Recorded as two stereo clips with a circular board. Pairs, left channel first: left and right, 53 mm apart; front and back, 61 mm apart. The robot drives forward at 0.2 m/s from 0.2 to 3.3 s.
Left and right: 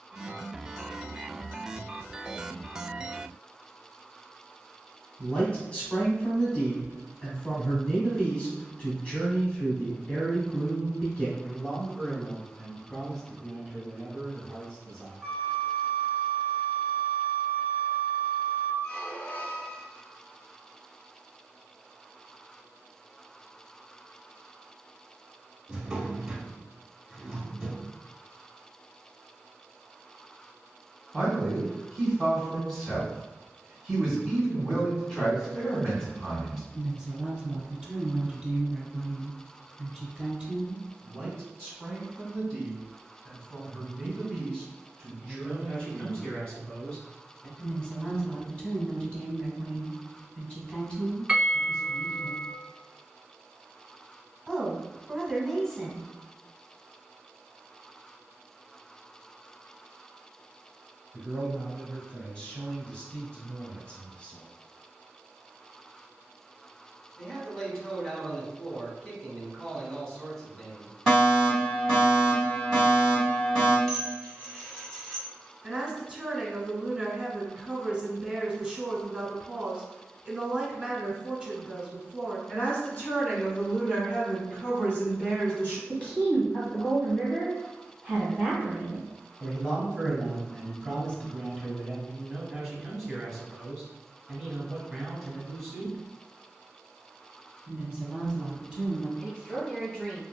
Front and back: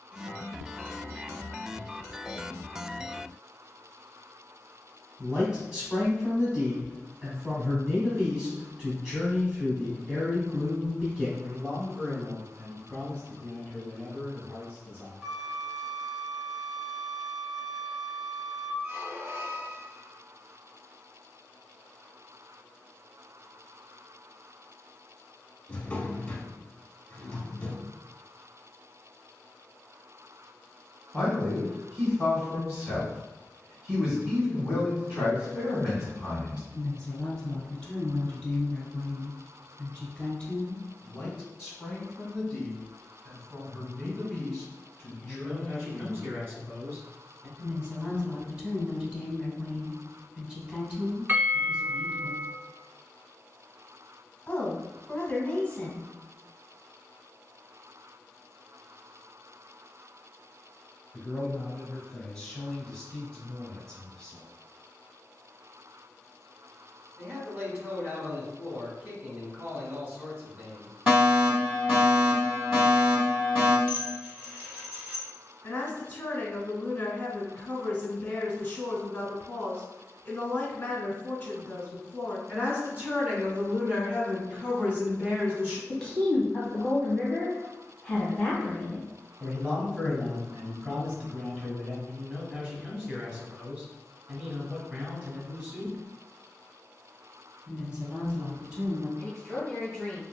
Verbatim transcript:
Light sprang from the deep, and from her native east to journey through the airy gloom began. And long her and love, and promised to grant her whatever her heart's desire. Finally, he thought for himself. He was even willing to try experiments upon him. And Sir Lancelot returned unto Dame Bragwaine, and she said to him, Light sprang from the deep, and from her native east to You journey know how she through comes the... here, I suppose. And then Sir Lancelot returned unto Dame Bragwaine, and she said to him, What was agreed with? Oh, Brother Mason, The girl nodded her face, showing distinct annoyance in the soul. They had to lay Toad out on the floor, kicking and calling all sorts of names. And as the turning of the lunar heaven covers and bears the shores without a pause, in the like manner fortune does with Florence. And as the turning of the lunar heaven covers and bears the shores... The king of the Golden River had evaporated. For he longed for her love, and promised to grant her whatever... You know how she comes here, I suppose. I mean, on what grounds and in whose suit? And then Sir Lancelot returned. An extraordinary dream.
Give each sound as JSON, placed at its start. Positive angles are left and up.
{"t": 5.2, "sound": "a man speaking", "azimuth_deg": 120, "distance_m": 1.1}
{"t": 11.4, "sound": "a man speaking", "azimuth_deg": 170, "distance_m": 1.3}
{"t": 15.2, "sound": "a flute", "azimuth_deg": -105, "distance_m": 0.5}
{"t": 18.8, "sound": "a squeak", "azimuth_deg": 145, "distance_m": 0.5}
{"t": 25.7, "sound": "a drawer", "azimuth_deg": -30, "distance_m": 0.7}
{"t": 31.1, "sound": "a man speaking", "azimuth_deg": 175, "distance_m": 1.7}
{"t": 36.7, "sound": "a woman speaking", "azimuth_deg": -45, "distance_m": 1.0}
{"t": 41.0, "sound": "a man speaking", "azimuth_deg": 135, "distance_m": 1.6}
{"t": 45.2, "sound": "a man speaking", "azimuth_deg": 155, "distance_m": 1.4}
{"t": 47.6, "sound": "a woman speaking", "azimuth_deg": 135, "distance_m": 1.1}
{"t": 51.3, "sound": "a bell", "azimuth_deg": -155, "distance_m": 1.7}
{"t": 54.5, "sound": "a woman speaking", "azimuth_deg": 15, "distance_m": 1.0}
{"t": 61.1, "sound": "a man speaking", "azimuth_deg": 60, "distance_m": 1.1}
{"t": 67.2, "sound": "a man speaking", "azimuth_deg": 155, "distance_m": 1.1}
{"t": 71.1, "sound": "a fire alarm", "azimuth_deg": 170, "distance_m": 1.9}
{"t": 73.9, "sound": "dishes clattering", "azimuth_deg": 165, "distance_m": 0.8}
{"t": 75.6, "sound": "a woman speaking", "azimuth_deg": -5, "distance_m": 1.0}
{"t": 82.5, "sound": "a woman speaking", "azimuth_deg": 135, "distance_m": 1.7}
{"t": 85.9, "sound": "a woman speaking", "azimuth_deg": 75, "distance_m": 1.6}
{"t": 89.4, "sound": "a man speaking", "azimuth_deg": 150, "distance_m": 1.3}
{"t": 92.0, "sound": "a man speaking", "azimuth_deg": 175, "distance_m": 1.0}
{"t": 97.7, "sound": "a woman speaking", "azimuth_deg": -130, "distance_m": 1.6}
{"t": 99.2, "sound": "a woman speaking", "azimuth_deg": 70, "distance_m": 1.6}